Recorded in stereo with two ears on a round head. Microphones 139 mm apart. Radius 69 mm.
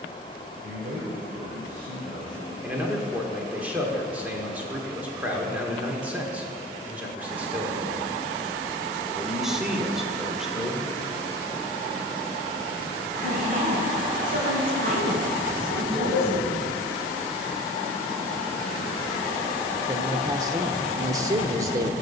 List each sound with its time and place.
0.6 s a man speaking: 50° right (ahead or behind), 1.5 m; by 2.5 s 45° right (ahead or behind), 3.5 m
2.6 s a man speaking: 10° right (ahead or behind), 1.4 m
9.1 s a man speaking: 5° right (ahead or behind), 1.2 m
13.2 s a woman speaking: 55° right (ahead or behind), 2.5 m
19.9 s a man speaking: 20° right (ahead or behind), 0.8 m